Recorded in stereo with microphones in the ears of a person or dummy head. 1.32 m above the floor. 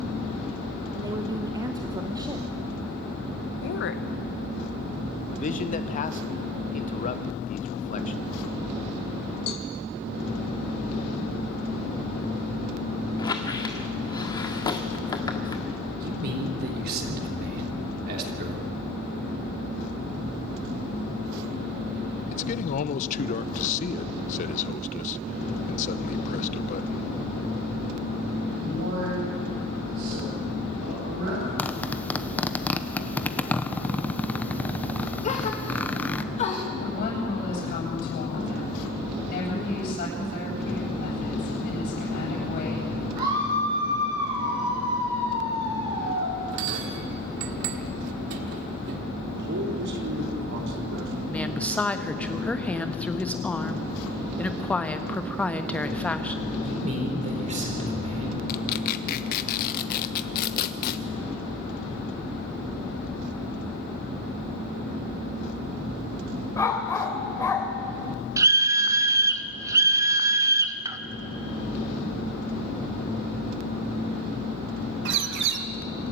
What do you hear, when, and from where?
0.9 s a woman speaking: 30° right (ahead or behind), 0.7 m
3.6 s a woman speaking: 55° left (ahead or behind), 1.1 m
5.3 s a man speaking: 35° left (ahead or behind), 1.1 m
9.5 s a cowbell: 70° left (ahead or behind), 2.5 m
13.2 s a squeak: 15° left (ahead or behind), 1.4 m
16.0 s a man speaking: 45° right (ahead or behind), 3 m
22.3 s a man speaking: 55° left (ahead or behind), 0.9 m
28.6 s a man speaking: 60° right (ahead or behind), 8 m
31.6 s a zipper: 20° left (ahead or behind), 0.9 m
35.2 s a gasp: 30° left (ahead or behind), 2 m
36.8 s a woman speaking: 70° left (ahead or behind), 9 m
43.1 s a scream: 60° right (ahead or behind), 6.5 m
46.4 s a bell: 60° right (ahead or behind), 1.4 m
49.3 s a man speaking: 70° right (ahead or behind), 4 m
51.3 s a woman speaking: centre (ahead or behind), 1.3 m
56.6 s a man speaking: 45° right (ahead or behind), 4 m
58.5 s tearing paper: 65° left (ahead or behind), 1.1 m
66.6 s a dog barking: 10° left (ahead or behind), 2 m
68.4 s a scream: 25° right (ahead or behind), 0.9 m
75.0 s a bird: 70° right (ahead or behind), 1.1 m